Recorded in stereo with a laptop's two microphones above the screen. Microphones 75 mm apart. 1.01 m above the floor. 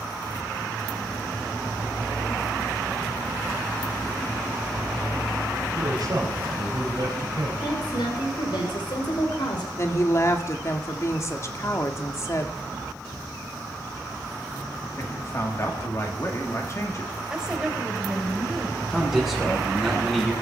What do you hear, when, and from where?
5.7 s a man speaking: 55° right (ahead or behind), 5 m
7.6 s a woman speaking: 80° left, 3 m
9.8 s a woman speaking: 40° left (ahead or behind), 1.9 m
15.0 s a man speaking: 40° left (ahead or behind), 2.5 m
17.3 s a woman speaking: 10° right (ahead or behind), 4 m
18.9 s a man speaking: centre (ahead or behind), 9.5 m